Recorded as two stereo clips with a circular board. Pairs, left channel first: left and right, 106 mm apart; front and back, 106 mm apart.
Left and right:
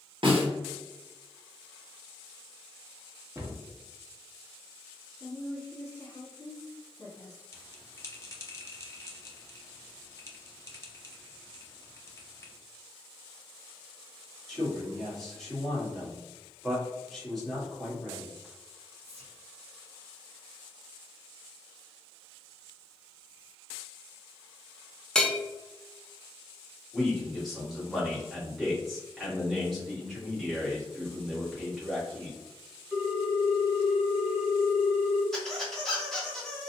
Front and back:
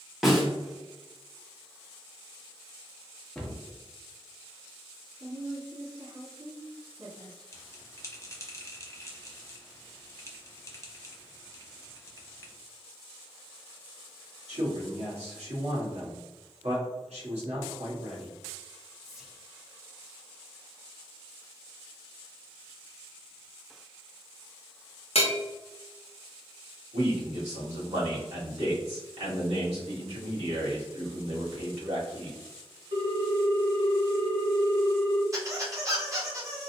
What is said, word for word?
Children, yes, she wanted them, but she was not quite ready. We can give sums of money and dates and the names of the intermediaries through whom they were paid to Rakhi.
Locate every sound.
0.2 s a snare drum: 95° right, 1.1 m
3.4 s a cupboard door: 80° right, 0.9 m
5.2 s a woman speaking: 140° left, 1.7 m
7.5 s a bell: 45° left, 0.8 m
14.5 s a man speaking: straight behind, 1.8 m
19.0 s whispering: 95° right, 1.2 m
25.1 s a bell: 5° left, 0.6 m
26.9 s a man speaking: straight behind, 1.9 m
32.9 s a ringtone: 165° right, 1.4 m
35.3 s a squeak: 175° left, 1.2 m